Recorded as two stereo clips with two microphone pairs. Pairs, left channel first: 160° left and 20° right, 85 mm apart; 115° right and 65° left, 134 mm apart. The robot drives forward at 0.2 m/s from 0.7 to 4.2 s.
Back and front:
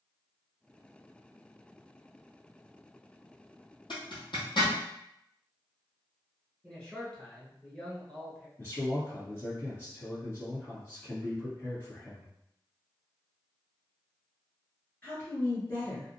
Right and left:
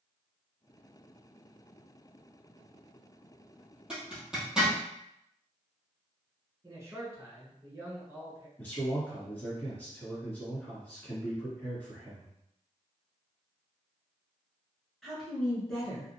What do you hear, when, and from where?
3.9 s a zipper: 150° left, 1.2 m
6.6 s a man speaking: 95° left, 1.1 m
8.6 s a man speaking: straight behind, 1.6 m
15.0 s a woman speaking: 160° left, 1.3 m